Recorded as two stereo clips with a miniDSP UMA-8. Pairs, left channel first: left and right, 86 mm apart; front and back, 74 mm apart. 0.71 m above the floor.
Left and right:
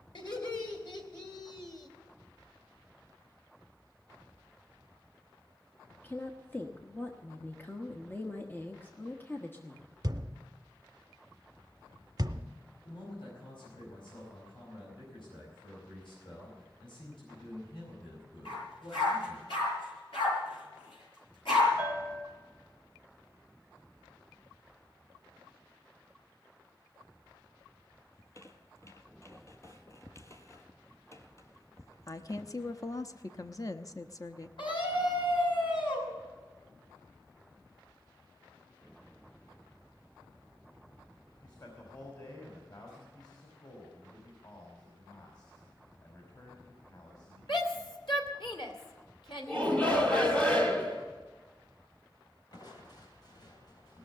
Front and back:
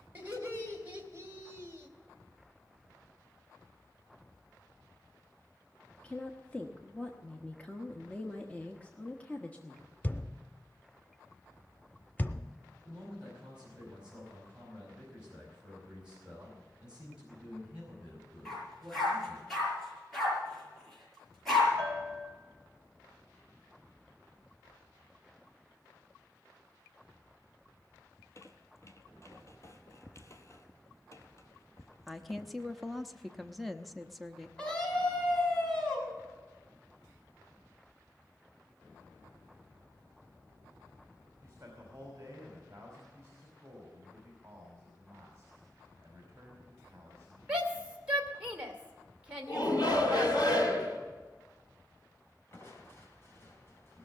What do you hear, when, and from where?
0.1 s laughter: 120° left, 3.5 m; by 1.9 s 125° left, 1.8 m
6.0 s a woman speaking: 55° left, 1.1 m
10.0 s a thud: 60° right, 0.7 m
12.8 s a man speaking: 105° left, 5.5 m
18.4 s a dog barking: 90° left, 6.5 m
21.8 s a bell: 65° left, 5.5 m
28.1 s a squeak: 40° left, 1.3 m
32.1 s a woman speaking: 90° left, 0.7 m
34.6 s a scream: 75° left, 6.5 m
41.4 s a man speaking: 125° left, 3 m
47.5 s a shout: 110° left, 2.5 m
49.5 s a shout: 20° left, 4 m
52.5 s crushing: 55° left, 3 m